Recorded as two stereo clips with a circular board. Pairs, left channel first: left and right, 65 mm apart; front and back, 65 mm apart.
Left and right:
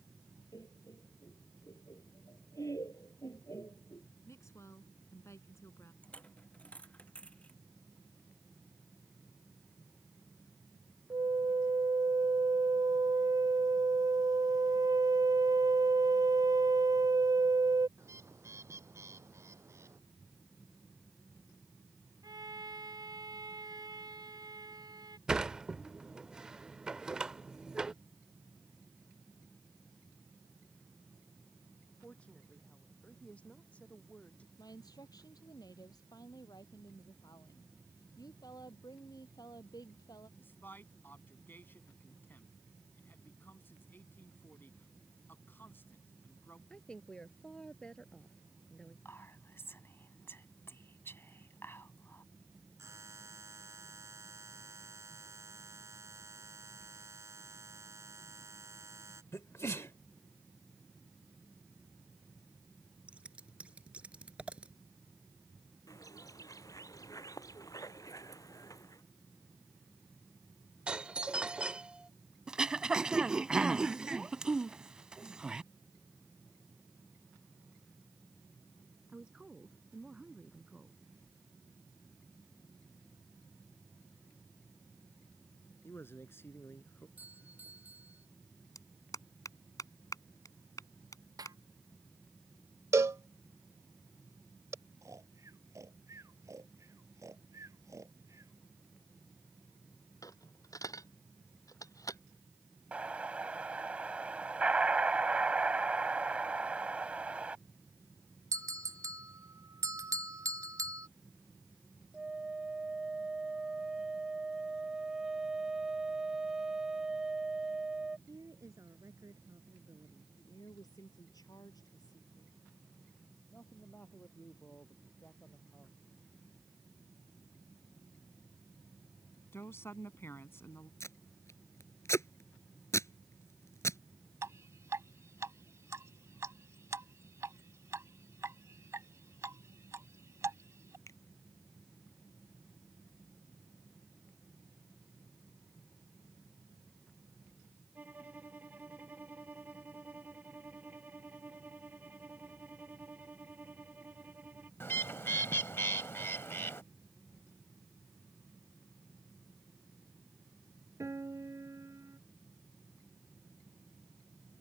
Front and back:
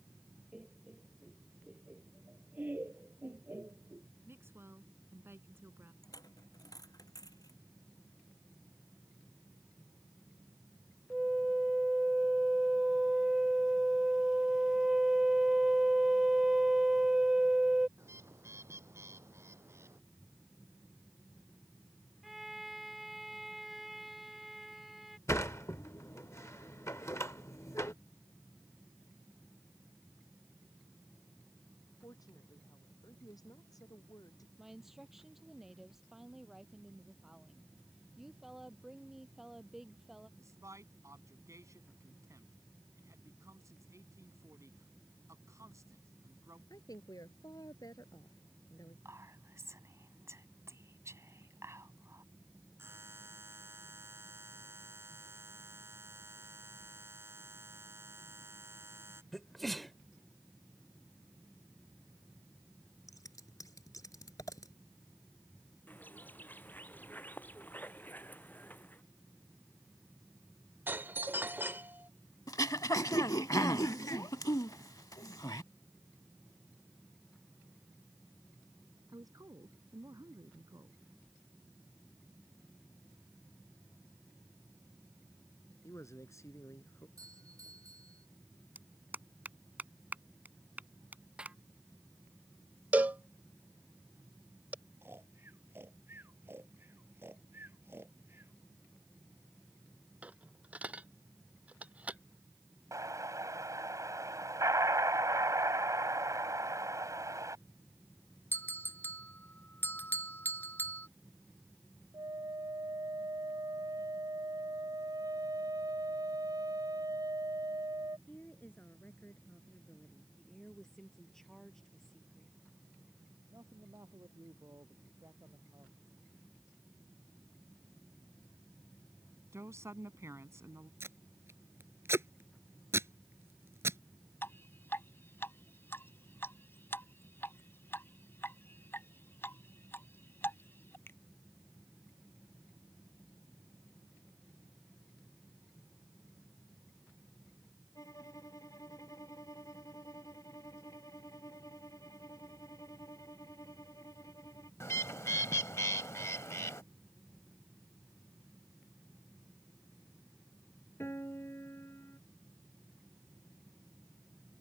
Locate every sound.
0.5 s laughter: 105° left; by 4.1 s 130° left
4.3 s a woman speaking: 130° left
6.0 s a dropped coin: 20° left
11.1 s a flute: 100° right
18.0 s a bird: 135° right
22.2 s a violin: 90° right
25.3 s a sliding door: 15° right
32.0 s a woman speaking: 20° left
34.6 s a woman speaking: 95° left
40.4 s a man speaking: 145° left
46.7 s a woman speaking: 15° left
49.0 s whispering: 140° left
52.8 s a buzzer: 130° right
59.3 s a sneeze: 90° left
63.1 s scissors: 20° right
65.9 s a bird: 65° left
70.9 s a doorbell: 150° right
72.5 s throat clearing: 15° right
79.1 s a woman speaking: 165° right
85.8 s a man speaking: 40° left
87.2 s a doorbell: 150° right
88.8 s a clap: 115° left
91.4 s a snare drum: 105° right
92.9 s a cowbell: 120° right
95.0 s snoring: 125° right
100.2 s a dropped coin: 115° left
102.9 s an explosion: 160° right
108.5 s a bell: 55° right
112.1 s a flute: 170° right
118.3 s a woman speaking: 60° right
120.4 s a woman speaking: 85° left
123.5 s a man speaking: 150° left
129.5 s a woman speaking: 140° left
131.0 s tape being pulled: 130° left
134.4 s dripping: 50° right
141.1 s a finger snap: 55° left
147.9 s a violin: 25° right
154.8 s a bird: 40° left
161.0 s a piano: 50° right